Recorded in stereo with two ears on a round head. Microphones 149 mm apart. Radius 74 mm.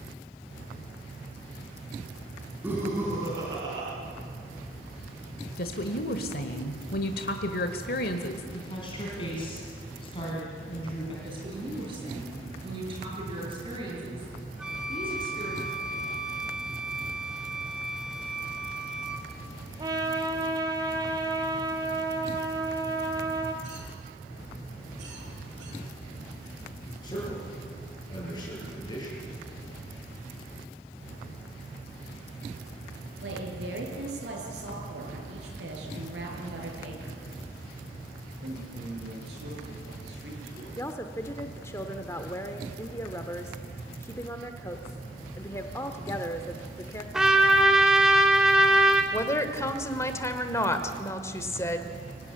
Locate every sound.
2.6 s laughter: 10° right (ahead or behind), 4.5 m; by 3.9 s 30° right (ahead or behind), 5 m
5.6 s a woman speaking: 60° left (ahead or behind), 1.4 m
8.5 s a woman speaking: 30° left (ahead or behind), 3.5 m
11.2 s a woman speaking: 30° right (ahead or behind), 9 m
14.6 s a flute: 5° right (ahead or behind), 2 m
19.8 s a trumpet: 25° right (ahead or behind), 2.0 m
23.6 s a cough: 80° right, 8 m
27.0 s a man speaking: 25° left (ahead or behind), 10 m
33.2 s a woman speaking: 75° right (ahead or behind), 7 m
38.4 s a man speaking: 70° right (ahead or behind), 9.5 m
40.8 s a woman speaking: 15° left (ahead or behind), 1.1 m
47.1 s a trumpet: 5° right (ahead or behind), 2.0 m
49.1 s a woman speaking: 20° left (ahead or behind), 1.6 m